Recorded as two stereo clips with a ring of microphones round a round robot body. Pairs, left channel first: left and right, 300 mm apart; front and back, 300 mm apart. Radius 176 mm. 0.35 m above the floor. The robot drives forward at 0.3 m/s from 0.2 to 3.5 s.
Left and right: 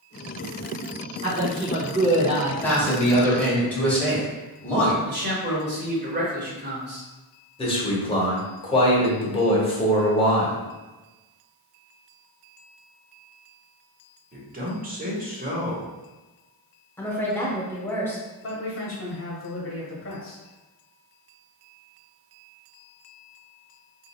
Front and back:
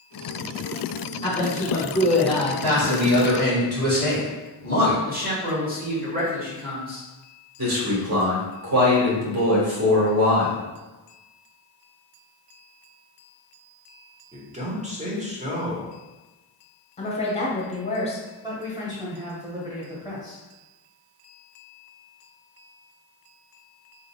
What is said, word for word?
Have them keep a good eye. Pass at the other end to a saint. One. The Emperor will see you directly she comes. This reply quieted the boy for a while. You don't say so. I'm afraid that would be worse. But we Frenchmen have the liberty of the press.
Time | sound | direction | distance
1.2 | a man speaking | 55° right | 1.3 m
2.6 | a man speaking | 175° left | 1.9 m
5.1 | a man speaking | 130° right | 1.6 m
7.6 | a man speaking | 160° left | 1.4 m
14.3 | a man speaking | 130° right | 1.1 m
17.0 | a woman speaking | 20° left | 0.9 m
18.4 | a man speaking | 110° left | 1.4 m